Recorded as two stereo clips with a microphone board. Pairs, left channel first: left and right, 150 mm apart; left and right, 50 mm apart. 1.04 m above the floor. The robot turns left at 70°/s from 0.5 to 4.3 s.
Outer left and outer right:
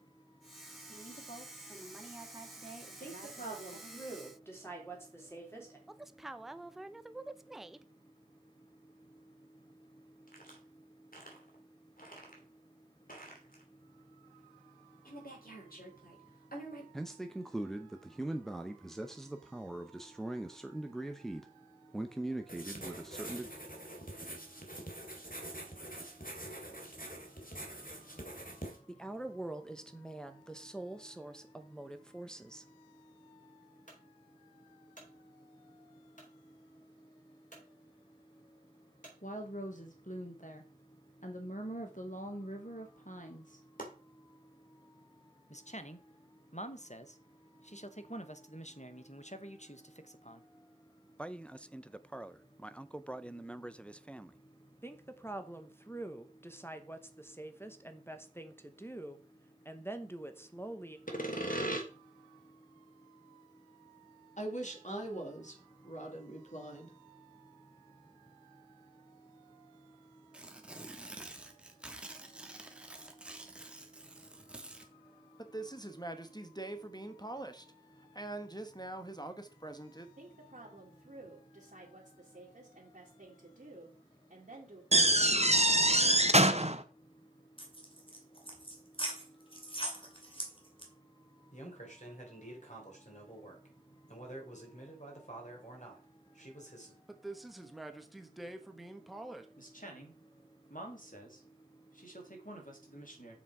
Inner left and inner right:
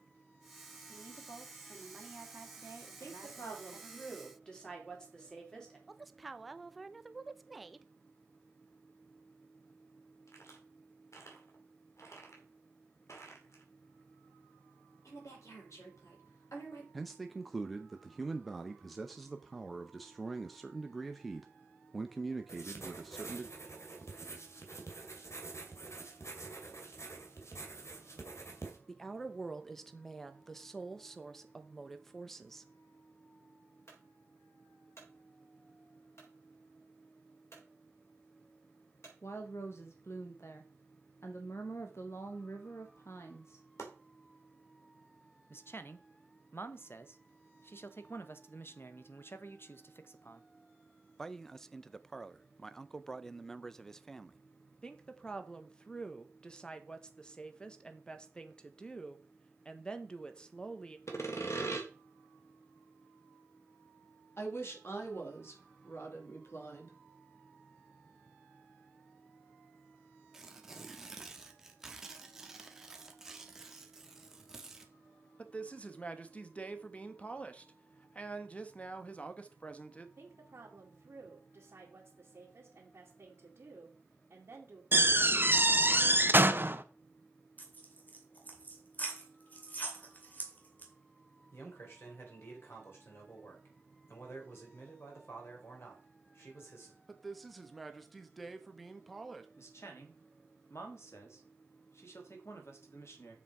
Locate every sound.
0.9 s a woman speaking: 75° left, 1.8 m; by 4.0 s 140° right, 1.8 m
3.0 s a woman speaking: 110° left, 3.5 m; by 5.8 s 15° left, 3.5 m
5.9 s a woman speaking: centre (ahead or behind), 0.6 m
10.3 s a crack: 70° left (ahead or behind), 2.5 m
15.1 s a woman speaking: 80° left, 4.5 m
16.9 s a man speaking: 5° left (ahead or behind), 0.6 m
22.5 s writing: 70° left (ahead or behind), 1.9 m
28.9 s a woman speaking: 5° left (ahead or behind), 0.9 m
33.9 s a clunk: 60° left (ahead or behind), 4 m
39.2 s a woman speaking: 60° left (ahead or behind), 1.0 m
43.8 s chopping: 65° left (ahead or behind), 2.5 m
45.5 s a man speaking: 50° left (ahead or behind), 0.8 m
51.2 s a man speaking: 5° left (ahead or behind), 0.5 m
54.8 s a woman speaking: 15° left (ahead or behind), 1.1 m
61.1 s sawing: 65° left (ahead or behind), 1.5 m
64.4 s a woman speaking: 55° left (ahead or behind), 2 m
70.3 s tearing paper: 5° right (ahead or behind), 1.1 m
75.4 s a man speaking: 25° left (ahead or behind), 1.0 m
80.2 s a woman speaking: 60° right (ahead or behind), 2 m
84.9 s a door slam: 45° right (ahead or behind), 0.6 m
87.6 s tearing paper: 35° left (ahead or behind), 2 m
91.5 s a man speaking: 55° left (ahead or behind), 3.5 m
97.1 s a man speaking: centre (ahead or behind), 1.1 m
99.6 s a man speaking: 65° left (ahead or behind), 2.5 m